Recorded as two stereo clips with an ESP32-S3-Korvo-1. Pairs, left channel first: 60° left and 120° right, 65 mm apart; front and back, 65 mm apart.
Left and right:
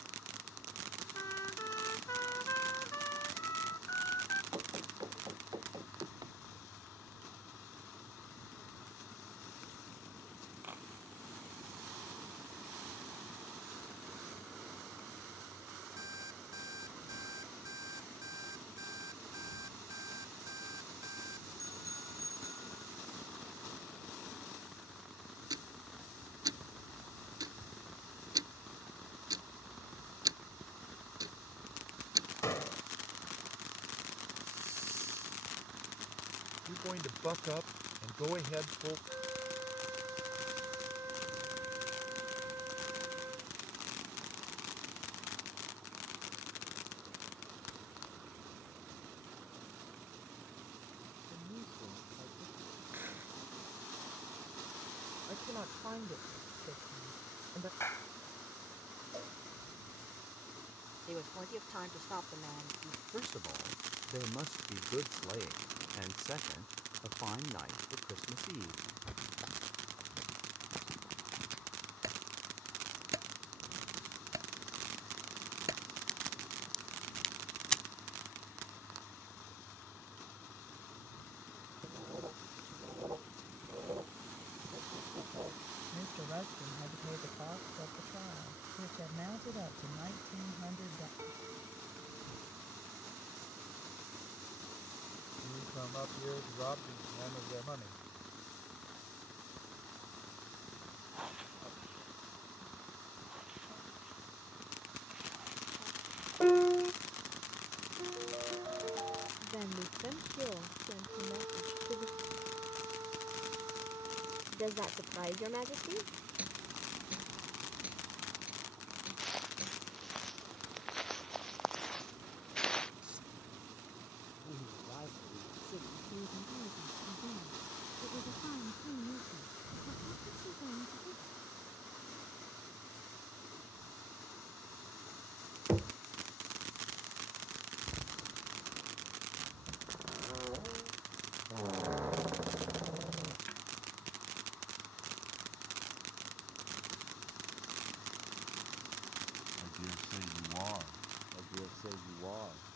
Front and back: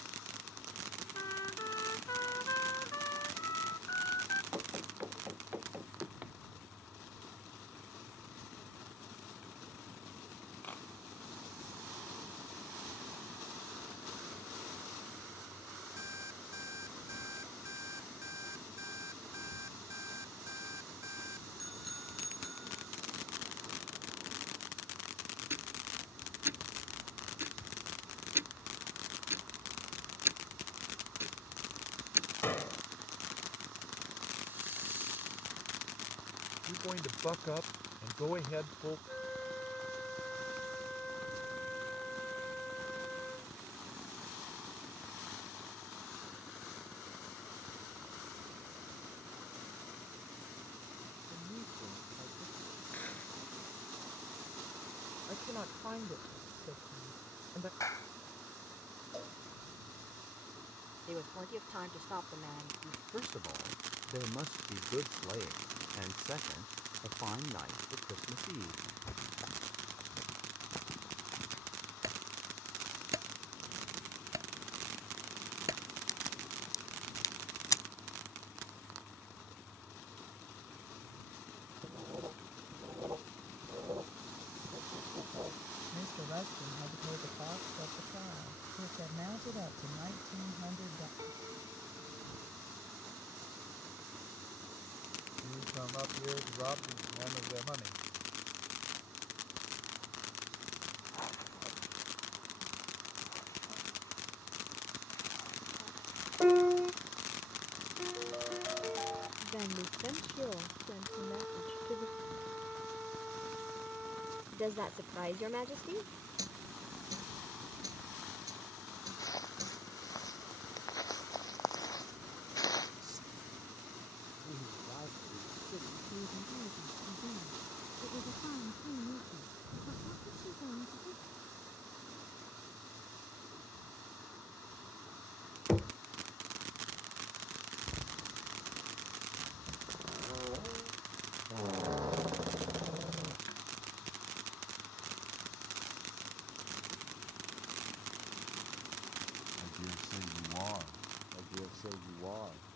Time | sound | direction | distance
1.1 | a trumpet | 25° left | ?
4.5 | running footsteps | 130° right | ?
10.6 | a clap | 60° right | ?
16.0 | an alarm clock | 140° right | ?
21.6 | a bicycle bell | 90° left | ?
25.5 | ticking | 130° right | ?
32.4 | a door slam | 40° left | ?
34.4 | a hiss | 140° right | ?
36.7 | a man speaking | 45° right | ?
39.1 | a flute | 80° right | ?
51.3 | a man speaking | 125° right | ?
52.9 | a gunshot | 65° right | ?
55.3 | a woman speaking | 125° right | ?
57.8 | a clap | 20° left | ?
59.1 | a cowbell | 105° right | ?
61.1 | a woman speaking | 145° left | ?
63.1 | a man speaking | 155° left | ?
69.0 | a pop | 50° right | ?
72.0 | a clunk | 150° right | ?
76.1 | a crack | 20° right | ?
81.8 | writing | 145° right | ?
85.9 | a woman speaking | 165° right | ?
91.2 | a piano | 160° right | ?
95.4 | a man speaking | 95° left | ?
101.1 | breathing | 45° right | ?
106.4 | a piano | 120° left | ?
108.0 | a piano | 105° right | ?
109.4 | a woman speaking | 70° right | ?
111.1 | a flute | 95° right | ?
114.5 | a woman speaking | 135° right | ?
116.4 | a dropped coin | 170° left | ?
119.2 | footsteps | 30° right | ?
123.0 | tearing paper | 165° left | ?
124.4 | a man speaking | 15° left | ?
126.1 | a woman speaking | 20° left | ?
135.7 | knocking | 85° right | ?
137.8 | a door slam | 175° right | ?
143.5 | a snare drum | 5° right | ?
149.6 | a man speaking | 10° right | ?
151.3 | a man speaking | 160° right | ?